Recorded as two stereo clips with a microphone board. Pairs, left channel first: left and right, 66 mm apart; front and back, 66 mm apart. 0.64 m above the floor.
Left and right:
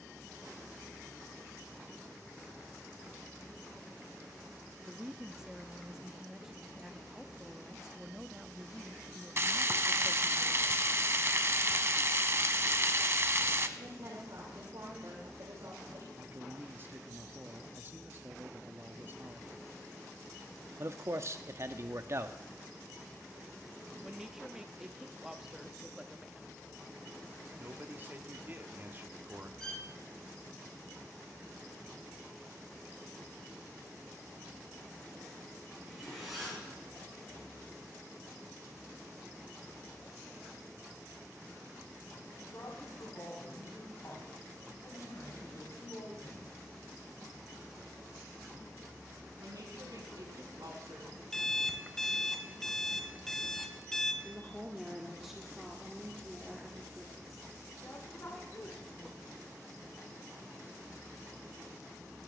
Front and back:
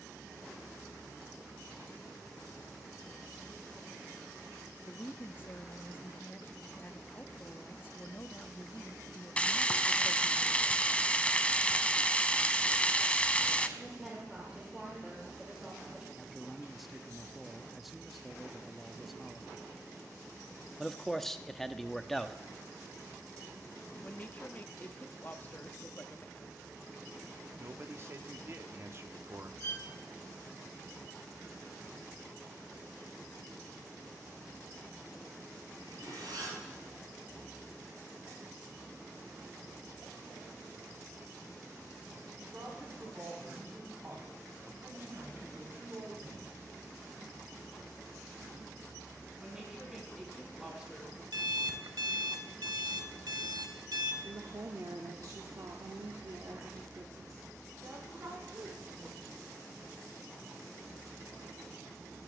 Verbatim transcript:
Bereavement ceremonies in connection with agricultural rights were no doubt unique in that not the person died. It's ten o'clock, just long bird, but it's all right. After removing the stick from her hole, I soon discovered that the log was hollow. But of course, it had to be worked out. When nature makes a pit lobster look like a man. Nobody said you did, answered the court. The project revolved around two topics, contemplated with two old men. When nature makes a pit lobster. In the whole narrative, she saw only through all of his goodness. That's not true.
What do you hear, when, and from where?
4.8 s a woman speaking: 15° right, 0.5 m
9.4 s frying: 65° right, 0.7 m
13.8 s a woman speaking: 100° right, 2.5 m
16.2 s a man speaking: 90° right, 0.6 m
20.8 s a man speaking: 85° right, 0.6 m
24.0 s a woman speaking: 15° right, 0.6 m
27.6 s a man speaking: 140° right, 0.9 m
29.6 s a violin: 15° left, 1.5 m
35.7 s a zipper: 175° right, 7 m
42.4 s a man speaking: 130° left, 4.5 m
49.4 s a woman speaking: 100° right, 5.5 m
51.3 s an alarm clock: 175° left, 1.1 m
54.2 s a woman speaking: 175° right, 1.1 m
57.8 s a woman speaking: 140° left, 2.0 m